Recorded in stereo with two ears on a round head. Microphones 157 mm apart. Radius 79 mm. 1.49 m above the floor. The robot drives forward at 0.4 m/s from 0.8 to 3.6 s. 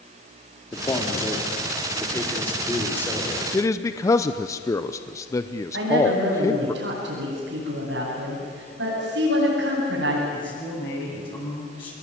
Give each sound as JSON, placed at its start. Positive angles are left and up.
{"t": 0.7, "sound": "a man speaking", "side_deg": 15, "distance_m": 2.5}
{"t": 3.5, "sound": "a man speaking", "side_deg": 15, "distance_m": 0.7}
{"t": 5.7, "sound": "a woman speaking", "side_deg": -75, "distance_m": 9.0}
{"t": 10.3, "sound": "a man speaking", "side_deg": 30, "distance_m": 7.5}